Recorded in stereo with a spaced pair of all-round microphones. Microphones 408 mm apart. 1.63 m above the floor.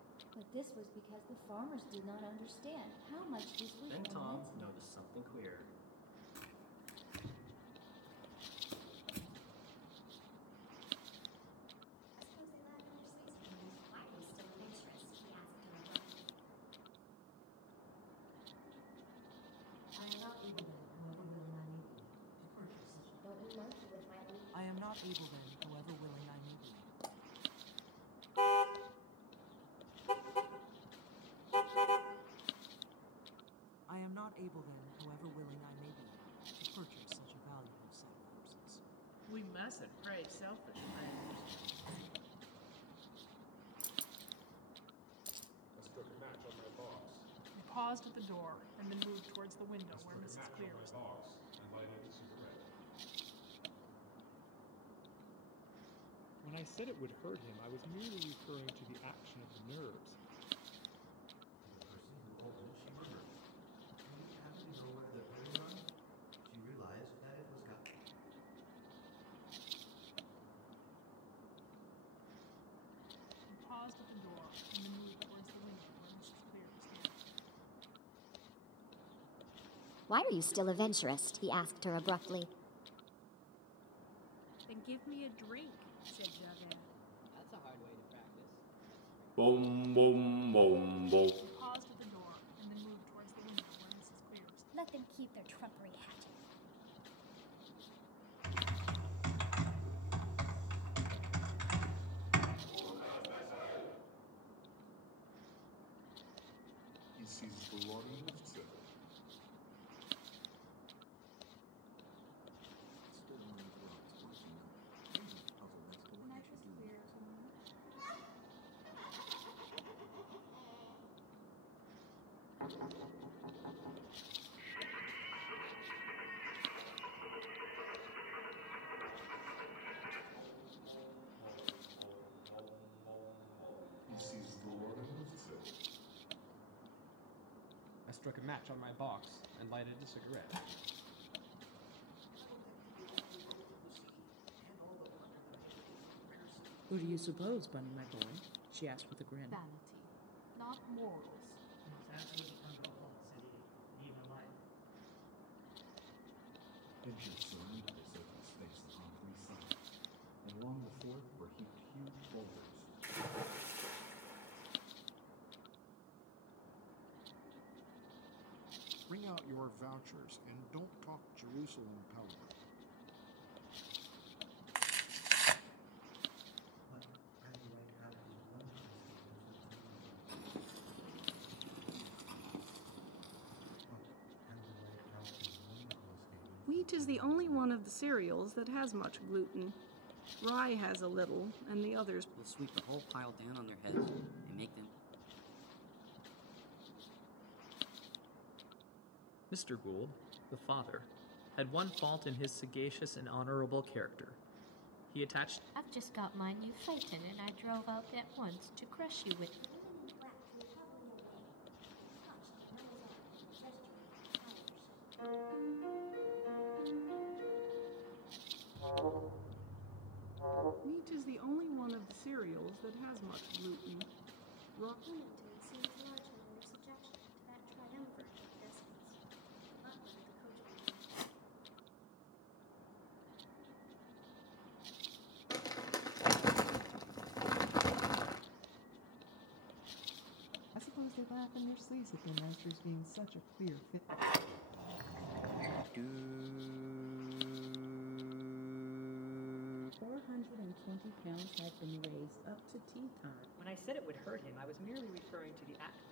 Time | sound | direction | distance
0.3 | a woman speaking | 10° right (ahead or behind) | 3.5 m
3.9 | a man speaking | 40° right (ahead or behind) | 3 m
6.3 | tearing paper | 40° right (ahead or behind) | 2.5 m
12.2 | a woman speaking | 60° right (ahead or behind) | 7 m
13.9 | a woman speaking | 30° right (ahead or behind) | 9.5 m
19.9 | a woman speaking | 65° right (ahead or behind) | 5.5 m
23.2 | a woman speaking | 5° right (ahead or behind) | 7 m
24.5 | a woman speaking | 65° right (ahead or behind) | 1.0 m
27.0 | a pop | 10° left (ahead or behind) | 1.1 m
28.4 | a car horn | 15° left (ahead or behind) | 3 m
33.9 | a woman speaking | 50° right (ahead or behind) | 0.8 m
39.3 | a woman speaking | 35° left (ahead or behind) | 2.5 m
40.8 | a drawer | 60° right (ahead or behind) | 4 m
43.8 | keys jangling | 10° right (ahead or behind) | 0.7 m
45.8 | a man speaking | 10° right (ahead or behind) | 7 m
47.5 | a woman speaking | 70° right (ahead or behind) | 1.0 m
49.9 | a man speaking | 60° right (ahead or behind) | 6.5 m
56.4 | a man speaking | 15° left (ahead or behind) | 0.6 m
61.6 | a man speaking | 60° right (ahead or behind) | 7.5 m
67.8 | a finger snap | 80° right | 6 m
73.5 | a woman speaking | 65° left (ahead or behind) | 1.6 m
80.1 | a woman speaking | 10° left (ahead or behind) | 0.6 m
84.7 | a woman speaking | 40° left (ahead or behind) | 0.6 m
87.3 | a man speaking | 15° left (ahead or behind) | 2.5 m
89.4 | singing | 40° right (ahead or behind) | 1.0 m
91.4 | a woman speaking | 55° right (ahead or behind) | 1.0 m
94.7 | a woman speaking | 80° right | 1.1 m
98.4 | typing on a keyboard | 50° right (ahead or behind) | 1.6 m
102.6 | a shout | 50° right (ahead or behind) | 6.5 m
107.2 | a man speaking | 20° left (ahead or behind) | 3.5 m
113.1 | a man speaking | 50° right (ahead or behind) | 2.0 m
116.2 | a woman speaking | 50° right (ahead or behind) | 1.8 m
117.8 | laughter | 40° right (ahead or behind) | 5.5 m
122.6 | knocking | 80° right | 5.5 m
124.6 | singing | 50° right (ahead or behind) | 8.5 m
130.3 | singing | 75° right (ahead or behind) | 7 m
134.1 | a man speaking | 30° right (ahead or behind) | 9.5 m
138.1 | a man speaking | 70° right (ahead or behind) | 0.8 m
140.3 | a microwave | 75° left (ahead or behind) | 2 m
142.3 | a man speaking | 60° right (ahead or behind) | 8 m
146.9 | a woman speaking | 25° right (ahead or behind) | 1.2 m
149.5 | a woman speaking | 55° right (ahead or behind) | 1.0 m
151.8 | a man speaking | 70° right (ahead or behind) | 6 m
157.0 | a man speaking | 50° right (ahead or behind) | 3 m
163.0 | a splash | 5° right (ahead or behind) | 3 m
169.1 | a man speaking | 50° right (ahead or behind) | 0.8 m
174.8 | tearing paper | 70° right (ahead or behind) | 0.6 m
176.9 | a man speaking | 40° right (ahead or behind) | 8 m
180.3 | footsteps | 25° right (ahead or behind) | 2.5 m
183.9 | a man speaking | 75° right (ahead or behind) | 7.5 m
186.7 | a woman speaking | 45° right (ahead or behind) | 0.5 m
192.4 | a man speaking | 45° right (ahead or behind) | 1.0 m
193.9 | a piano | 30° left (ahead or behind) | 2.5 m
199.5 | a man speaking | 35° left (ahead or behind) | 0.7 m
205.8 | a woman speaking | 55° right (ahead or behind) | 1.1 m
209.6 | a woman speaking | 80° right | 4.5 m
215.2 | a piano | 65° right (ahead or behind) | 7 m
218.8 | an alarm | 85° right | 1.8 m
220.8 | a woman speaking | 45° right (ahead or behind) | 0.8 m
225.1 | a woman speaking | 30° right (ahead or behind) | 5 m
231.1 | a whoosh | 60° left (ahead or behind) | 0.7 m
235.5 | crumpling | 10° left (ahead or behind) | 1.2 m
240.8 | a woman speaking | 55° left (ahead or behind) | 0.8 m
244.1 | a sliding door | 70° right (ahead or behind) | 1.3 m
245.9 | singing | 5° right (ahead or behind) | 1.0 m
250.0 | a woman speaking | 25° right (ahead or behind) | 1.1 m
253.6 | a man speaking | 5° left (ahead or behind) | 3 m